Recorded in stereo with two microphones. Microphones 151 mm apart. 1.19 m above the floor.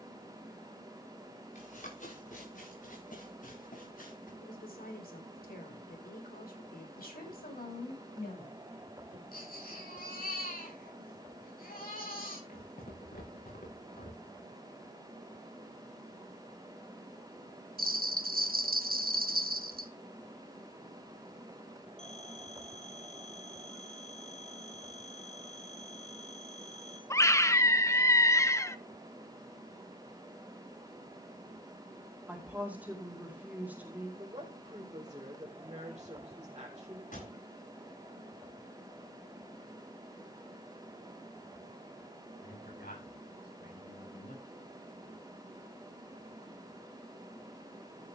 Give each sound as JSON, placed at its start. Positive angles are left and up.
{"t": 1.6, "sound": "running footsteps", "side_deg": 60, "distance_m": 8.0}
{"t": 4.4, "sound": "a woman speaking", "side_deg": 80, "distance_m": 4.0}
{"t": 7.0, "sound": "a woman speaking", "side_deg": 85, "distance_m": 7.0}
{"t": 9.3, "sound": "a baby crying", "side_deg": 85, "distance_m": 7.0}
{"t": 12.5, "sound": "footsteps", "side_deg": 70, "distance_m": 7.5}
{"t": 17.8, "sound": "a bell", "side_deg": -85, "distance_m": 0.9}
{"t": 22.0, "sound": "a phone ringing", "side_deg": 55, "distance_m": 6.0}
{"t": 27.1, "sound": "a scream", "side_deg": 20, "distance_m": 1.0}
{"t": 32.3, "sound": "a woman speaking", "side_deg": -10, "distance_m": 2.5}
{"t": 34.2, "sound": "a woman speaking", "side_deg": -30, "distance_m": 4.0}
{"t": 37.1, "sound": "a pop", "side_deg": 65, "distance_m": 7.5}
{"t": 42.4, "sound": "a man speaking", "side_deg": 85, "distance_m": 9.5}